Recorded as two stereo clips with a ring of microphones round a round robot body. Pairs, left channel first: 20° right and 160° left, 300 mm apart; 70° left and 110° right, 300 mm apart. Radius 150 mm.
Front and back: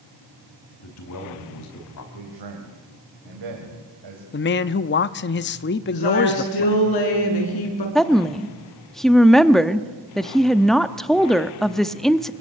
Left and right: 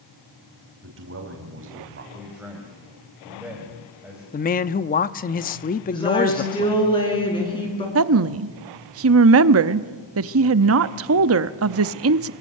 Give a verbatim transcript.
The dwelling was the rocking center. The man who walks in his sleep ignores the flood. Suddenly, he remembered that he had not told her of this incident.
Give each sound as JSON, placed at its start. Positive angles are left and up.
{"t": 0.8, "sound": "a man speaking", "azimuth_deg": -60, "distance_m": 4.5}
{"t": 2.1, "sound": "a man speaking", "azimuth_deg": 160, "distance_m": 4.5}
{"t": 4.3, "sound": "a man speaking", "azimuth_deg": 15, "distance_m": 0.7}
{"t": 5.9, "sound": "a woman speaking", "azimuth_deg": -10, "distance_m": 7.5}
{"t": 8.0, "sound": "a woman speaking", "azimuth_deg": -110, "distance_m": 0.8}